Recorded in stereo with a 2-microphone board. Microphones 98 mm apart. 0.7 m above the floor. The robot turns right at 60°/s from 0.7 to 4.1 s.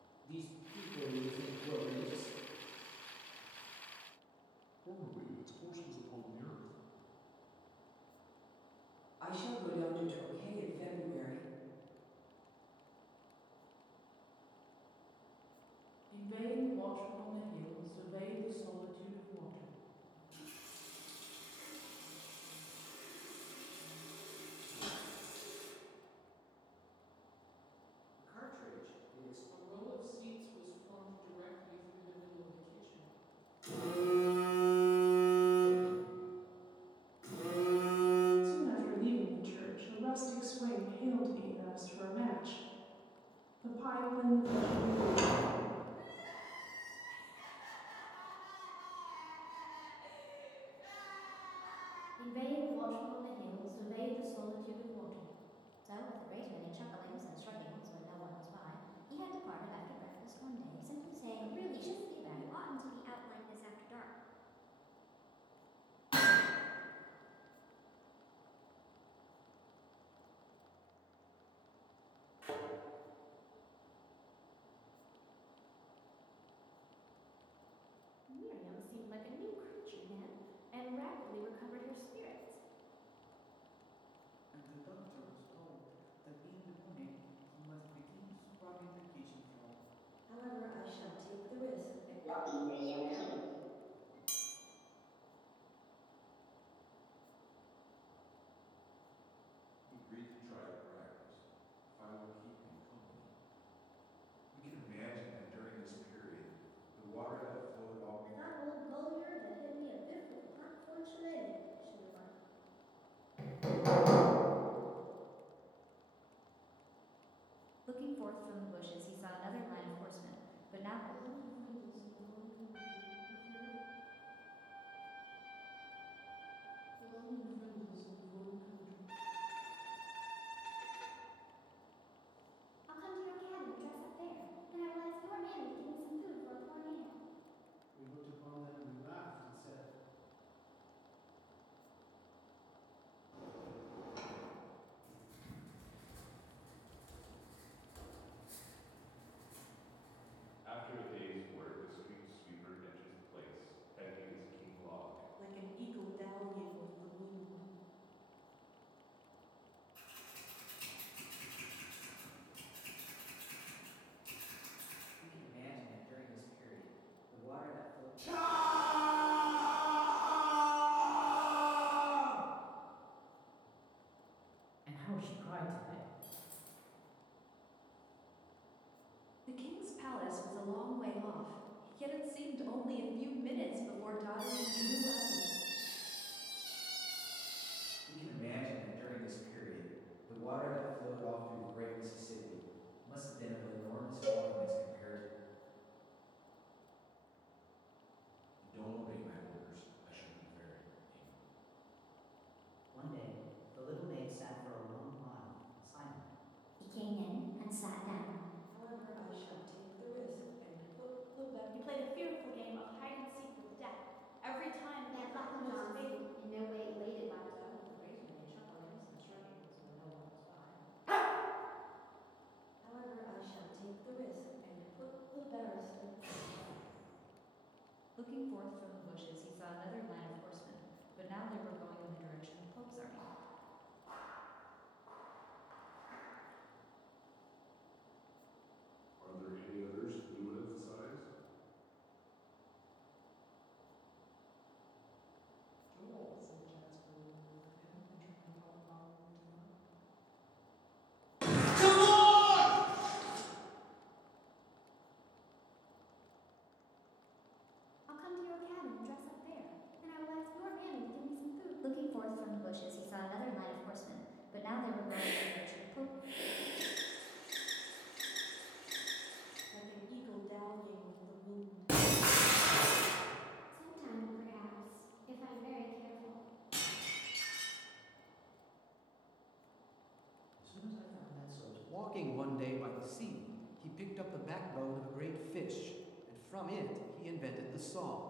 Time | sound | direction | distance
0.2 | a man speaking | 105° left | 0.8 m
4.8 | a man speaking | 35° left (ahead or behind) | 0.5 m
9.2 | a woman speaking | 55° left (ahead or behind) | 1.6 m
16.1 | a woman speaking | 45° left (ahead or behind) | 0.7 m
20.1 | a running tap | 75° left (ahead or behind) | 1.6 m
24.7 | a whoosh | 60° left (ahead or behind) | 0.6 m
28.2 | a man speaking | 25° left (ahead or behind) | 1.2 m
29.5 | a woman speaking | 50° right (ahead or behind) | 1.3 m
33.6 | a phone buzzing | 35° left (ahead or behind) | 0.9 m
38.4 | a woman speaking | 55° right (ahead or behind) | 1.4 m
44.5 | a bell | 75° left (ahead or behind) | 0.8 m
45.9 | crying | 35° left (ahead or behind) | 1.1 m
52.2 | a woman speaking | 30° left (ahead or behind) | 0.9 m
55.9 | a woman speaking | 35° right (ahead or behind) | 0.7 m
61.4 | a woman speaking | 20° left (ahead or behind) | 0.5 m
66.1 | hammering | 70° left (ahead or behind) | 1.4 m
72.4 | a thud | 20° right (ahead or behind) | 0.8 m
78.3 | a woman speaking | 20° right (ahead or behind) | 0.6 m
84.5 | a man speaking | 25° left (ahead or behind) | 1.0 m
90.3 | a woman speaking | 65° right (ahead or behind) | 1.9 m
92.2 | laughter | 25° left (ahead or behind) | 1.8 m
94.3 | a chime | 15° left (ahead or behind) | 0.6 m
99.9 | a man speaking | 30° right (ahead or behind) | 1.9 m
104.5 | a man speaking | 5° left (ahead or behind) | 1.5 m
108.2 | a woman speaking | 45° right (ahead or behind) | 0.8 m
113.4 | hammering | 10° left (ahead or behind) | 0.8 m
117.9 | a woman speaking | 20° right (ahead or behind) | 0.6 m
121.1 | a woman speaking | 20° left (ahead or behind) | 1.9 m
122.7 | a trumpet | 10° right (ahead or behind) | 0.5 m
127.0 | a woman speaking | 15° left (ahead or behind) | 1.3 m
129.1 | a violin | 10° right (ahead or behind) | 0.6 m
132.9 | a woman speaking | 50° left (ahead or behind) | 1.3 m
137.9 | a man speaking | 20° left (ahead or behind) | 1.8 m
143.3 | a bell | 45° left (ahead or behind) | 1.1 m
145.0 | writing | 20° left (ahead or behind) | 1.8 m
150.6 | a man speaking | centre (ahead or behind) | 1.7 m
155.4 | a woman speaking | 20° right (ahead or behind) | 0.9 m
159.9 | scissors | 50° right (ahead or behind) | 1.8 m
165.2 | a man speaking | 20° left (ahead or behind) | 1.2 m
168.2 | a scream | 25° right (ahead or behind) | 1.7 m
174.9 | a man speaking | 10° right (ahead or behind) | 0.6 m
176.2 | a dropped coin | 55° left (ahead or behind) | 0.5 m
179.5 | a woman speaking | 5° right (ahead or behind) | 0.9 m
184.4 | a squeak | 50° right (ahead or behind) | 0.9 m
188.1 | a man speaking | 50° left (ahead or behind) | 1.4 m
194.2 | a cowbell | 50° right (ahead or behind) | 1.8 m
198.6 | a man speaking | 35° right (ahead or behind) | 1.6 m
202.9 | a man speaking | 15° right (ahead or behind) | 1.7 m
206.8 | a woman speaking | 25° left (ahead or behind) | 0.9 m
208.7 | a woman speaking | 55° right (ahead or behind) | 1.1 m
211.7 | a woman speaking | 10° left (ahead or behind) | 0.9 m
215.1 | a woman speaking | 10° left (ahead or behind) | 1.2 m
217.5 | a woman speaking | 50° right (ahead or behind) | 1.9 m
221.1 | a dog barking | 15° left (ahead or behind) | 0.6 m
222.8 | a woman speaking | 35° left (ahead or behind) | 1.4 m
226.2 | an explosion | 25° left (ahead or behind) | 1.2 m
228.2 | a woman speaking | 10° right (ahead or behind) | 0.7 m
233.2 | footsteps | 65° left (ahead or behind) | 1.7 m
239.2 | a man speaking | 25° left (ahead or behind) | 1.6 m
245.9 | a woman speaking | centre (ahead or behind) | 1.0 m
251.4 | a shout | 10° left (ahead or behind) | 1.2 m
258.1 | a woman speaking | 25° left (ahead or behind) | 0.5 m
261.8 | a woman speaking | 25° left (ahead or behind) | 0.6 m
265.1 | a hiss | 40° left (ahead or behind) | 1.0 m
266.8 | an alarm | 5° left (ahead or behind) | 0.6 m
269.7 | a woman speaking | 40° left (ahead or behind) | 0.8 m
271.9 | breaking glass | 20° right (ahead or behind) | 1.3 m
273.7 | a woman speaking | 20° right (ahead or behind) | 1.1 m
276.7 | dishes clattering | 75° left (ahead or behind) | 1.1 m
280.6 | a man speaking | 15° right (ahead or behind) | 1.1 m
281.9 | a man speaking | 5° left (ahead or behind) | 0.5 m